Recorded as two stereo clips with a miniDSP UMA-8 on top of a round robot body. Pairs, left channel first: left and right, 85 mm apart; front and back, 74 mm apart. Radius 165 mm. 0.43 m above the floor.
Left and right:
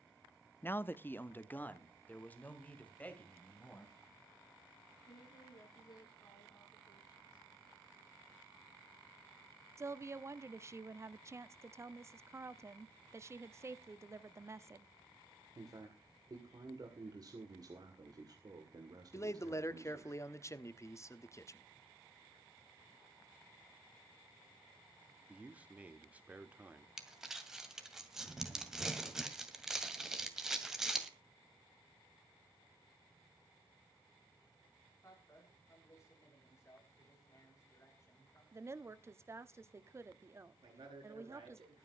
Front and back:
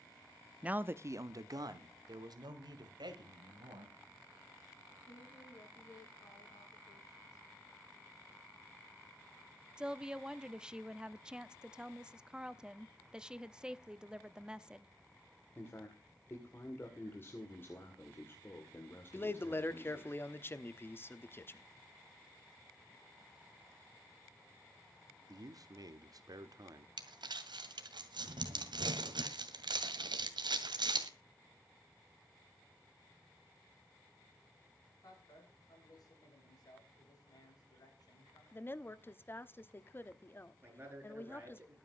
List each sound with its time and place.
0.6 s a man speaking: 125° left, 0.7 m; by 4.0 s 165° left, 3.5 m
5.1 s a woman speaking: 45° left, 9 m
9.8 s a woman speaking: 110° right, 1.0 m
15.6 s a man speaking: 55° right, 2.5 m
19.1 s a man speaking: 45° left, 1.4 m
25.3 s a man speaking: 160° right, 1.4 m
27.0 s crumpling: 175° right, 2 m
35.0 s a man speaking: 35° left, 7 m
38.5 s a woman speaking: 45° right, 1.3 m
40.6 s a man speaking: 120° right, 7.5 m